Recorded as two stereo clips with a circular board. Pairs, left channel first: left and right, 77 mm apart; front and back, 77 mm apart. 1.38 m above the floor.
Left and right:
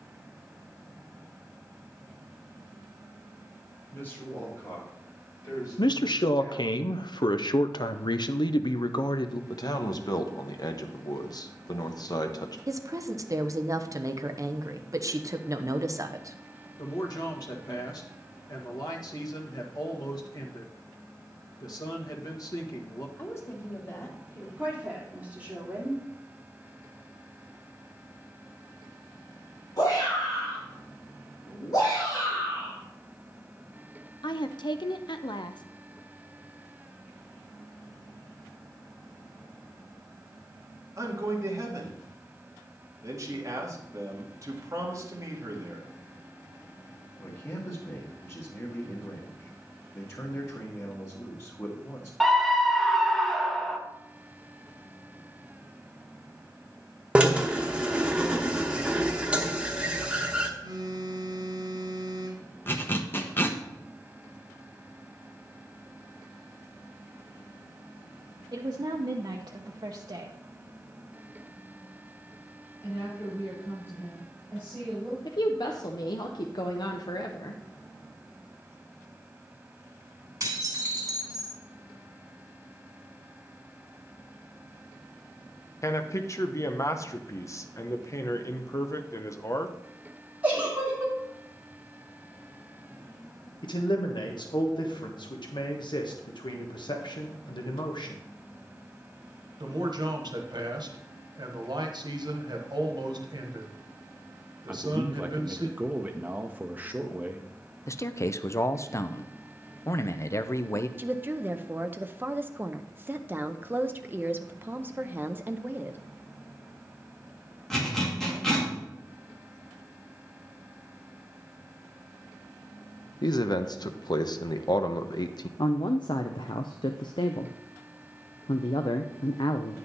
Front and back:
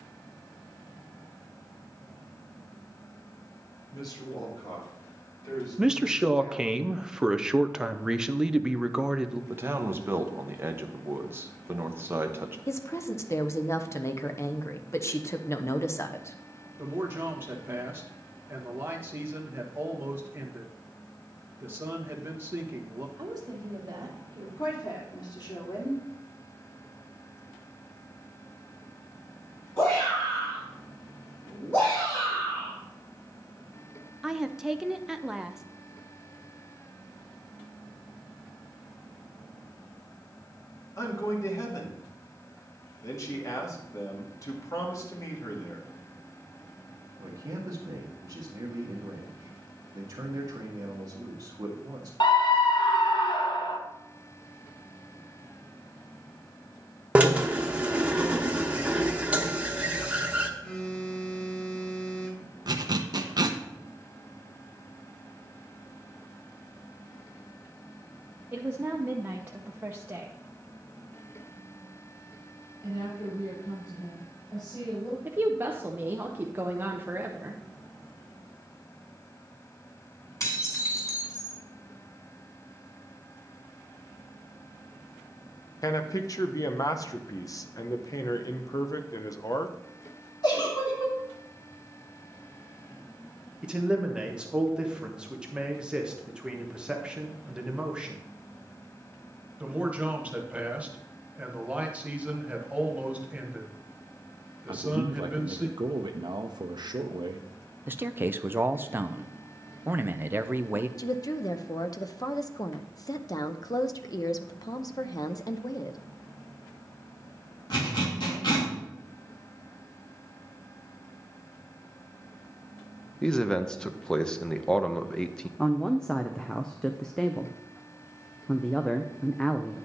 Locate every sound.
3.9 s a woman speaking: 25° left, 4 m; by 6.8 s 55° left, 5.5 m
5.8 s a man speaking: 100° left, 0.6 m
9.5 s a man speaking: 120° left, 1.0 m
12.7 s a woman speaking: 50° right, 0.8 m
16.8 s a man speaking: 120° left, 1.6 m
23.2 s a woman speaking: 145° left, 1.9 m
24.6 s a woman speaking: 20° right, 3 m
29.8 s a shout: 55° left, 3.5 m
34.2 s a woman speaking: 95° left, 0.6 m
41.0 s a man speaking: 45° right, 1.9 m
47.2 s a man speaking: 145° left, 1.5 m
52.2 s a scream: straight ahead, 1.3 m
57.1 s a drill: 140° right, 0.9 m
60.6 s a phone buzzing: 75° right, 3 m
62.7 s a zipper: 150° left, 0.8 m
68.5 s a woman speaking: 115° right, 0.7 m
72.8 s a woman speaking: 25° left, 4.5 m
75.2 s a woman speaking: 115° left, 0.7 m
80.4 s dishes clattering: 45° right, 3 m
85.8 s a man speaking: 40° left, 0.7 m
90.4 s a giggle: 20° right, 3 m
93.6 s a man speaking: 100° left, 1.2 m
99.6 s a man speaking: 110° right, 1.4 m
104.7 s a man speaking: 160° right, 0.6 m
107.9 s a man speaking: 125° left, 0.5 m
111.0 s a woman speaking: 30° right, 0.7 m
117.7 s a zipper: 5° left, 2.5 m
123.2 s a man speaking: 80° left, 0.6 m
125.6 s a man speaking: 80° left, 0.5 m